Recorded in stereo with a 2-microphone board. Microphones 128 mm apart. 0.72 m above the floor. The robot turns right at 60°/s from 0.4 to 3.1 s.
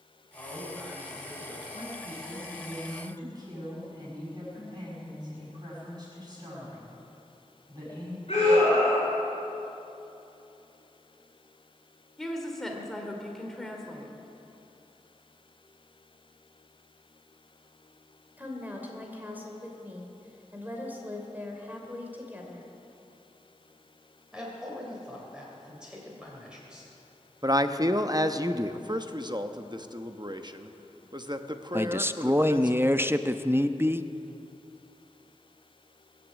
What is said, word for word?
Here is a sentence I hope you can translate. Come now to my castle with me, and let us live there happily together. I have already thought of that and taken my measures. But I feel as you do. The first result of this deliberation was that the prayer... By destroying the airship if need be?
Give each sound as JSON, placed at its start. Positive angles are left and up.
{"t": 0.3, "sound": "a man speaking", "azimuth_deg": 160, "distance_m": 4.0}
{"t": 1.7, "sound": "a woman speaking", "azimuth_deg": 130, "distance_m": 6.0}
{"t": 8.3, "sound": "a scream", "side_deg": 50, "distance_m": 6.5}
{"t": 12.2, "sound": "a woman speaking", "side_deg": 5, "distance_m": 2.5}
{"t": 18.4, "sound": "a woman speaking", "side_deg": -15, "distance_m": 2.5}
{"t": 24.3, "sound": "a man speaking", "side_deg": -5, "distance_m": 2.5}
{"t": 27.4, "sound": "a man speaking", "side_deg": -30, "distance_m": 0.6}
{"t": 28.7, "sound": "a man speaking", "side_deg": -35, "distance_m": 0.8}
{"t": 31.7, "sound": "a man speaking", "side_deg": -20, "distance_m": 0.5}